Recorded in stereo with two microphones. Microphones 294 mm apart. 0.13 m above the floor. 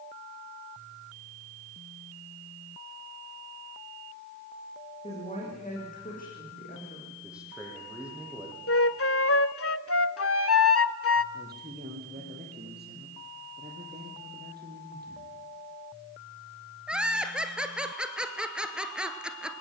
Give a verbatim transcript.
His white head twitched with the effort. This train of reasoning led I was too young to recollect it myself, but I've heard Daddy talk about you many a time.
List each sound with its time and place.
5.0 s a woman speaking: 20° left (ahead or behind), 8.5 m; by 7.1 s 35° left (ahead or behind), 9 m
7.2 s a man speaking: 5° right (ahead or behind), 5.5 m
8.7 s a flute: 50° left (ahead or behind), 0.6 m
11.3 s a man speaking: 35° right (ahead or behind), 4 m
16.9 s laughter: 5° right (ahead or behind), 1.9 m